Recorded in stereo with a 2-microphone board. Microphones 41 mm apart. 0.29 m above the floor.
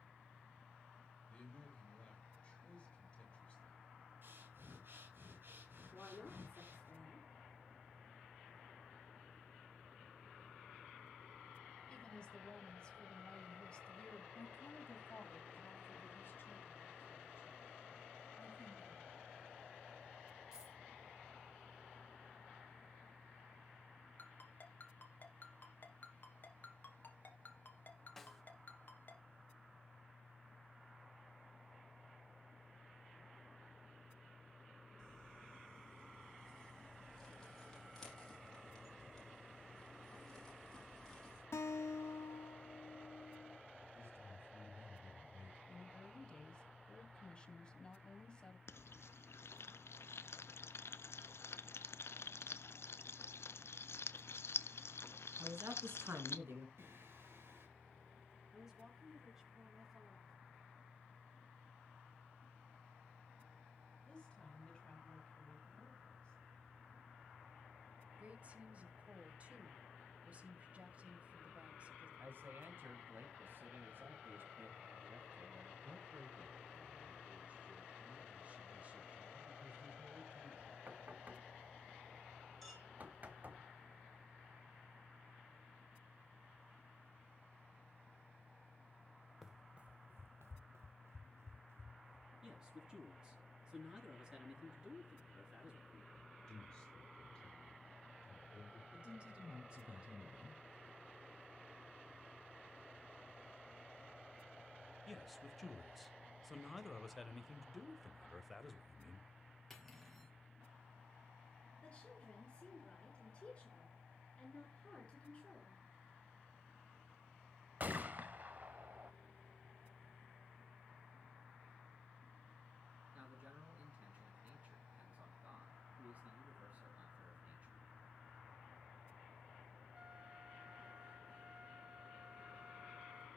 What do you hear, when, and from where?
1.3 s a man speaking: 25° left (ahead or behind), 6 m
4.2 s breathing: 55° right (ahead or behind), 1.8 m
5.9 s a woman speaking: 15° left (ahead or behind), 8 m
11.9 s a woman speaking: 25° left (ahead or behind), 2 m
14.3 s a woman speaking: 55° left (ahead or behind), 2 m
20.5 s a dropped coin: 15° right (ahead or behind), 3.5 m
24.2 s a ringtone: 45° left (ahead or behind), 1.7 m
28.2 s a snare drum: 5° left (ahead or behind), 1.1 m
35.0 s crumpling: 10° left (ahead or behind), 7.5 m
41.5 s a guitar: 85° left, 1.8 m
43.9 s a man speaking: 65° right (ahead or behind), 4 m
45.7 s a woman speaking: 20° left (ahead or behind), 1.9 m
48.7 s frying: 75° left (ahead or behind), 0.6 m
55.4 s a man speaking: 60° right (ahead or behind), 3 m
56.8 s singing: 65° right (ahead or behind), 3.5 m
58.5 s a woman speaking: 10° right (ahead or behind), 3.5 m
64.0 s a woman speaking: 20° left (ahead or behind), 8.5 m
68.2 s a woman speaking: 30° right (ahead or behind), 1.8 m
72.2 s a man speaking: 50° right (ahead or behind), 1.7 m
75.8 s a man speaking: 30° right (ahead or behind), 1.5 m
80.9 s knocking: 40° right (ahead or behind), 1.1 m
82.6 s a clink: 5° left (ahead or behind), 9.5 m
89.4 s running footsteps: centre (ahead or behind), 1.0 m; by 92.2 s 70° right (ahead or behind), 3 m
92.4 s a man speaking: 20° right (ahead or behind), 4.5 m
96.1 s a man speaking: 15° left (ahead or behind), 9 m
98.9 s a man speaking: 25° right (ahead or behind), 5 m
105.1 s a man speaking: 5° left (ahead or behind), 0.9 m
109.7 s cutlery clinking: 5° left (ahead or behind), 3 m
111.8 s a woman speaking: 25° left (ahead or behind), 7.5 m
117.8 s a gunshot: 40° right (ahead or behind), 0.9 m
123.1 s a man speaking: 35° right (ahead or behind), 4 m
129.9 s a flute: 25° right (ahead or behind), 0.9 m